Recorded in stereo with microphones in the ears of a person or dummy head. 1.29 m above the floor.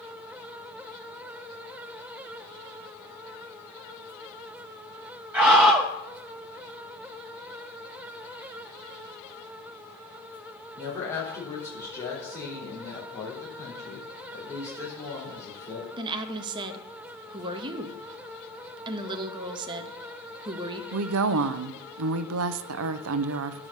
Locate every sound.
5.3 s a scream: 10° right (ahead or behind), 0.6 m
10.8 s a woman speaking: 20° left (ahead or behind), 3 m
16.0 s a woman speaking: 30° right (ahead or behind), 0.7 m
20.9 s a woman speaking: 65° right (ahead or behind), 0.7 m